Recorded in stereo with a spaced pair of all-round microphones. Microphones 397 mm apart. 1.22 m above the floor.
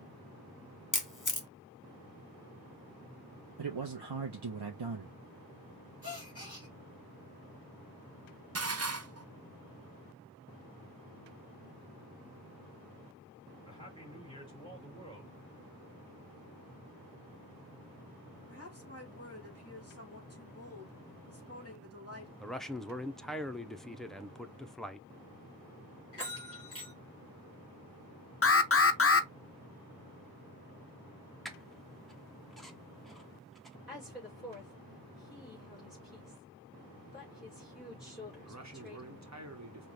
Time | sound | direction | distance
0.9 | a camera shutter | 50° left (ahead or behind) | 0.8 m
3.6 | a man speaking | 80° right | 0.7 m
6.0 | a gasp | 35° left (ahead or behind) | 3 m
8.6 | dishes clattering | 40° right (ahead or behind) | 0.5 m
13.7 | a man speaking | 15° left (ahead or behind) | 4 m
18.5 | a woman speaking | 35° left (ahead or behind) | 2 m
22.4 | a man speaking | centre (ahead or behind) | 0.5 m
26.1 | a bell | 35° left (ahead or behind) | 3 m
28.4 | an alarm | 35° left (ahead or behind) | 0.5 m
31.4 | a squeak | centre (ahead or behind) | 0.8 m
33.9 | a woman speaking | 25° left (ahead or behind) | 3 m
38.4 | a man speaking | 45° right (ahead or behind) | 1.1 m